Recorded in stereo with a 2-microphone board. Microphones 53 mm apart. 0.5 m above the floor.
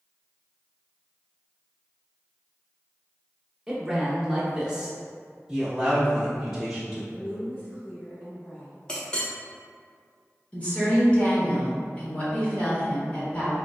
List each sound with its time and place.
3.7 s a man speaking: 15° right (ahead or behind), 0.9 m
5.5 s a man speaking: 10° right (ahead or behind), 0.7 m
7.1 s a woman speaking: 40° left (ahead or behind), 0.9 m
8.9 s a clink: 20° left (ahead or behind), 0.6 m
10.5 s a woman speaking: 25° left (ahead or behind), 1.2 m